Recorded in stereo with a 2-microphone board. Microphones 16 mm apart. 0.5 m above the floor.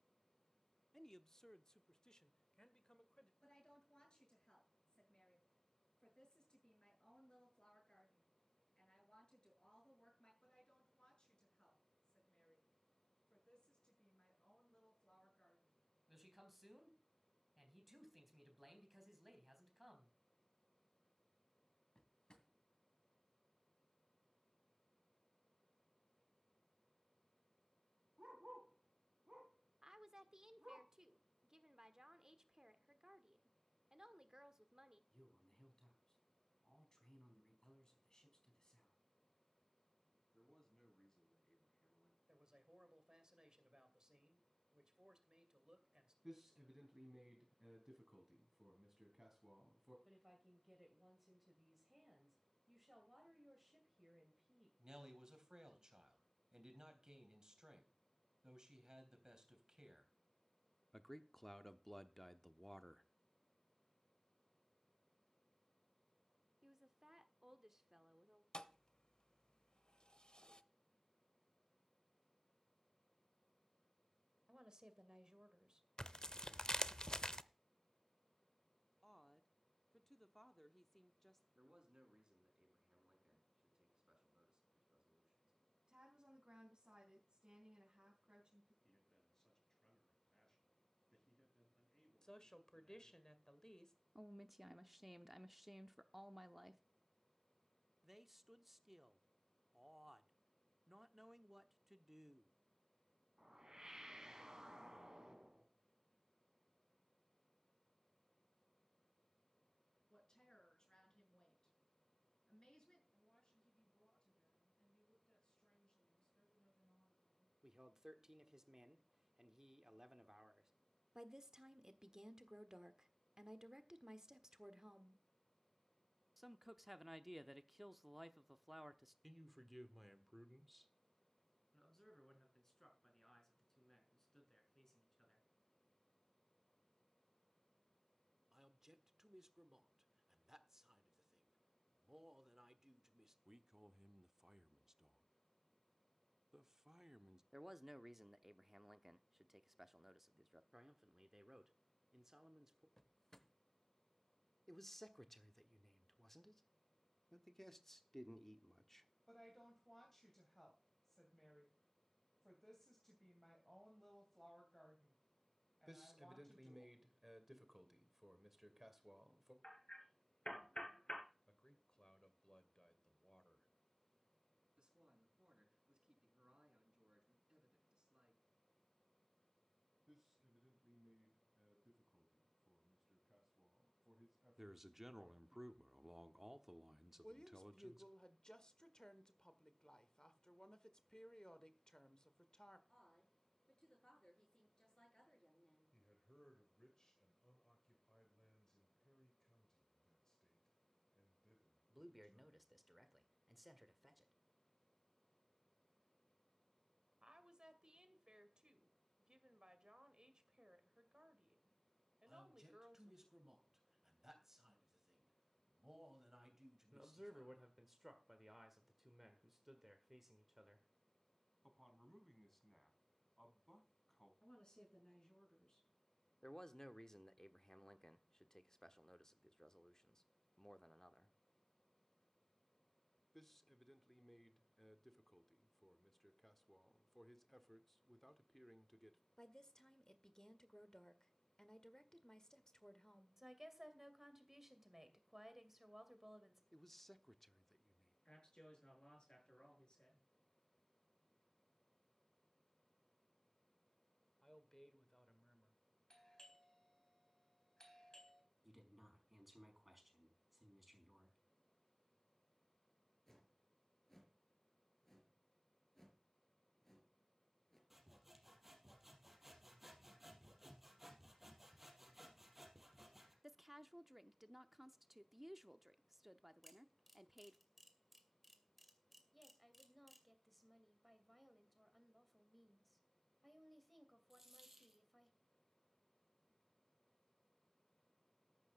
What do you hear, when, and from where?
0.9 s a man speaking: 20° left (ahead or behind), 0.7 m; by 3.3 s 55° left (ahead or behind), 1.6 m
3.4 s a woman speaking: 65° left (ahead or behind), 8.5 m
10.4 s a woman speaking: 80° left, 8 m
16.1 s a man speaking: 10° right (ahead or behind), 3.5 m
21.9 s a drawer: 80° left, 2 m
28.2 s a dog barking: 60° right (ahead or behind), 5.5 m
29.8 s a woman speaking: 45° right (ahead or behind), 1.4 m
35.1 s a man speaking: 45° left (ahead or behind), 4 m
40.3 s a man speaking: 45° left (ahead or behind), 9 m
42.3 s a man speaking: 55° right (ahead or behind), 2.5 m
46.2 s a man speaking: 25° right (ahead or behind), 3.5 m
50.0 s a woman speaking: centre (ahead or behind), 2.5 m
54.8 s a man speaking: 50° right (ahead or behind), 3.5 m
60.9 s a man speaking: 15° left (ahead or behind), 0.7 m
66.6 s a woman speaking: 30° right (ahead or behind), 0.9 m
68.5 s a thud: 80° left, 0.6 m
74.5 s a woman speaking: 55° right (ahead or behind), 1.7 m
76.0 s tearing paper: 50° left (ahead or behind), 0.6 m
79.0 s a woman speaking: 20° left (ahead or behind), 0.9 m
81.5 s a man speaking: 70° right (ahead or behind), 4.5 m
85.9 s a woman speaking: 70° right (ahead or behind), 3.5 m
88.8 s a man speaking: 35° left (ahead or behind), 8 m
92.2 s a woman speaking: 40° left (ahead or behind), 1.6 m
94.2 s a woman speaking: 10° right (ahead or behind), 0.7 m
98.0 s a man speaking: 15° right (ahead or behind), 0.9 m
103.4 s a whoosh: 40° right (ahead or behind), 3 m
110.1 s a woman speaking: 60° left (ahead or behind), 6.5 m
113.1 s a woman speaking: 65° left (ahead or behind), 9.5 m
117.6 s a man speaking: 40° right (ahead or behind), 1.4 m
121.2 s a woman speaking: 45° right (ahead or behind), 1.4 m
126.4 s a man speaking: 10° right (ahead or behind), 0.7 m
129.2 s a man speaking: centre (ahead or behind), 1.8 m
131.7 s a man speaking: 25° left (ahead or behind), 5 m
138.5 s a man speaking: 30° right (ahead or behind), 1.2 m
143.4 s a man speaking: 35° right (ahead or behind), 0.8 m
147.5 s a man speaking: 20° right (ahead or behind), 0.7 m
150.7 s a man speaking: 30° right (ahead or behind), 1.1 m
153.0 s a drawer: 25° left (ahead or behind), 0.7 m
154.7 s a man speaking: 15° left (ahead or behind), 1.3 m
157.3 s a man speaking: 25° left (ahead or behind), 1.3 m
159.3 s a woman speaking: 25° left (ahead or behind), 3 m
165.9 s a man speaking: 20° right (ahead or behind), 2.5 m
169.6 s hammering: 70° left (ahead or behind), 3 m
171.5 s a man speaking: 60° left (ahead or behind), 2.5 m
174.8 s a woman speaking: 70° right (ahead or behind), 5 m
180.1 s a man speaking: 10° right (ahead or behind), 2.5 m
184.6 s a man speaking: 20° right (ahead or behind), 1.2 m
187.2 s a woman speaking: 55° left (ahead or behind), 1.3 m
192.9 s a woman speaking: 65° left (ahead or behind), 9 m
195.9 s a man speaking: 40° left (ahead or behind), 2.5 m
201.9 s a man speaking: 5° right (ahead or behind), 1.8 m
207.2 s a woman speaking: 65° right (ahead or behind), 2.0 m
212.3 s a man speaking: 20° right (ahead or behind), 3 m
216.9 s a man speaking: 15° right (ahead or behind), 1.5 m
221.6 s a man speaking: 15° left (ahead or behind), 3.5 m
224.4 s a woman speaking: 60° left (ahead or behind), 7 m
226.4 s a man speaking: 40° left (ahead or behind), 1.2 m
233.3 s a man speaking: 20° left (ahead or behind), 1.4 m
239.4 s a woman speaking: 50° left (ahead or behind), 1.7 m
243.4 s a woman speaking: 25° right (ahead or behind), 2.5 m
246.7 s a man speaking: 10° left (ahead or behind), 0.7 m
248.2 s a man speaking: 75° left (ahead or behind), 7.5 m
254.4 s a man speaking: 30° left (ahead or behind), 1.8 m
256.1 s a doorbell: 40° left (ahead or behind), 3.5 m
258.6 s a woman speaking: centre (ahead or behind), 5 m
263.3 s a whoosh: 20° left (ahead or behind), 4 m
267.9 s sawing: 20° right (ahead or behind), 4 m
273.4 s a woman speaking: 15° right (ahead or behind), 0.6 m
276.6 s a camera shutter: 5° right (ahead or behind), 2.5 m
279.3 s a woman speaking: centre (ahead or behind), 2.5 m
284.3 s a dropped coin: 25° right (ahead or behind), 2.5 m